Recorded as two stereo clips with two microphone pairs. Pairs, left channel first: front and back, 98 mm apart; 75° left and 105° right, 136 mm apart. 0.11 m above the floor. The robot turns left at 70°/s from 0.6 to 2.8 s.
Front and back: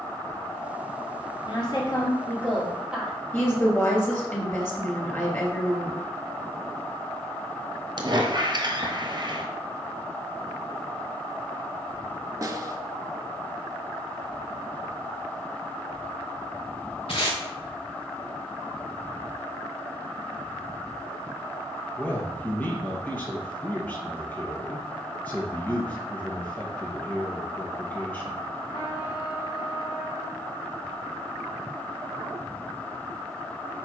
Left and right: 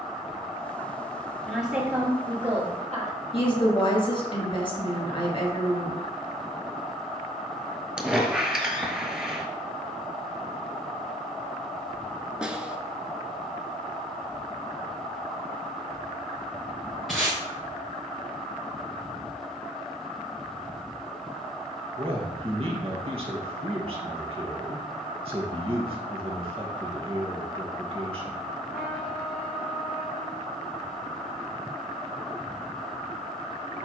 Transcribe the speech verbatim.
Uh, second, we go. Five. He is the wisest investment I've ever made. Well, you need not be so fierce, Mother Carey, said the youth with an affected air of deprecation.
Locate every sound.
1.4 s a woman speaking: 5° right, 3 m; by 3.1 s 100° right, 3 m
3.3 s a woman speaking: 55° left, 2.0 m
8.0 s a squeak: 175° left, 1.1 m
12.4 s a snare drum: straight behind, 0.7 m
17.1 s tape being pulled: 15° right, 2.5 m
22.0 s a man speaking: 70° right, 2.5 m
28.7 s a trumpet: 10° right, 3 m